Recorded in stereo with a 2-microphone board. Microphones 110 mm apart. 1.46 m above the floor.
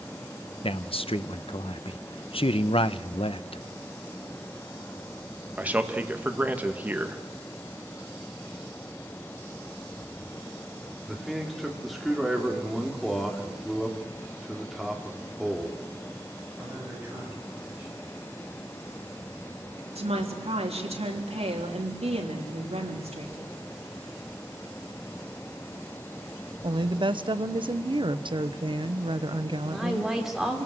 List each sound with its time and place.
0.6 s a man speaking: 55° left (ahead or behind), 0.8 m
5.6 s a man speaking: 15° right (ahead or behind), 1.4 m
11.1 s a man speaking: centre (ahead or behind), 3 m
16.6 s a man speaking: 15° right (ahead or behind), 8 m
19.9 s a woman speaking: 70° right (ahead or behind), 3.5 m
26.6 s a woman speaking: 45° right (ahead or behind), 0.9 m
29.6 s a woman speaking: 5° right (ahead or behind), 3.5 m